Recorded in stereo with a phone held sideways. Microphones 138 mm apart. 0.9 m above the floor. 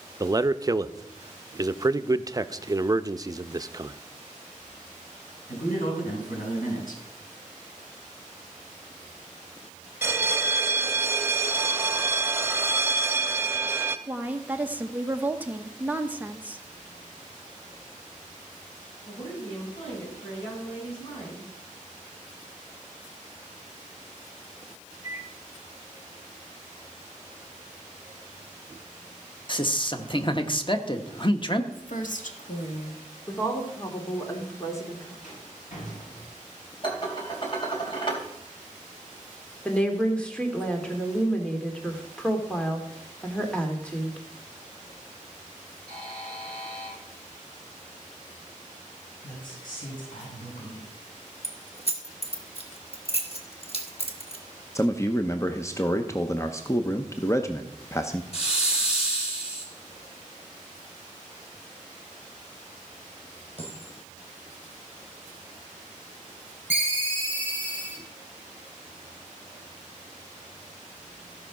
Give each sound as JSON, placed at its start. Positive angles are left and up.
{"t": 0.2, "sound": "a man speaking", "side_deg": -25, "distance_m": 0.5}
{"t": 5.5, "sound": "a man speaking", "side_deg": 85, "distance_m": 5.5}
{"t": 10.0, "sound": "a bell", "side_deg": -15, "distance_m": 0.7}
{"t": 14.1, "sound": "a woman speaking", "side_deg": -10, "distance_m": 0.9}
{"t": 19.0, "sound": "a woman speaking", "side_deg": 50, "distance_m": 8.5}
{"t": 25.0, "sound": "a microwave", "side_deg": 50, "distance_m": 8.0}
{"t": 29.5, "sound": "a man speaking", "side_deg": 35, "distance_m": 1.1}
{"t": 31.7, "sound": "a woman speaking", "side_deg": 70, "distance_m": 1.8}
{"t": 33.3, "sound": "a woman speaking", "side_deg": 25, "distance_m": 2.5}
{"t": 35.2, "sound": "a rattle", "side_deg": 65, "distance_m": 6.5}
{"t": 36.8, "sound": "dishes clattering", "side_deg": 40, "distance_m": 3.0}
{"t": 39.6, "sound": "a woman speaking", "side_deg": 10, "distance_m": 2.0}
{"t": 45.9, "sound": "a buzzer", "side_deg": 40, "distance_m": 5.5}
{"t": 49.2, "sound": "a woman speaking", "side_deg": 80, "distance_m": 6.5}
{"t": 51.4, "sound": "keys jangling", "side_deg": 45, "distance_m": 1.6}
{"t": 54.8, "sound": "a man speaking", "side_deg": 20, "distance_m": 0.7}
{"t": 58.3, "sound": "a hiss", "side_deg": 50, "distance_m": 3.0}
{"t": 63.6, "sound": "a dropped coin", "side_deg": 45, "distance_m": 6.0}
{"t": 66.7, "sound": "a ringtone", "side_deg": 70, "distance_m": 3.5}